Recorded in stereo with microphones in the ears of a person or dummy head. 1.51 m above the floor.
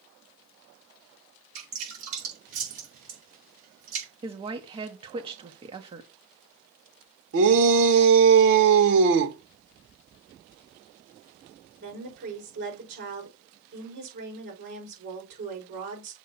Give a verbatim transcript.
His white head twitched with the effort. Ooh! Then the priest led the child in his raiment of lamb's wool to a broad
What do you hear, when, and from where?
1.6 s dripping: 85° right, 6 m
4.2 s a woman speaking: 30° right (ahead or behind), 1.1 m
7.3 s a shout: 65° right (ahead or behind), 1.4 m
11.8 s a woman speaking: 65° right (ahead or behind), 4.5 m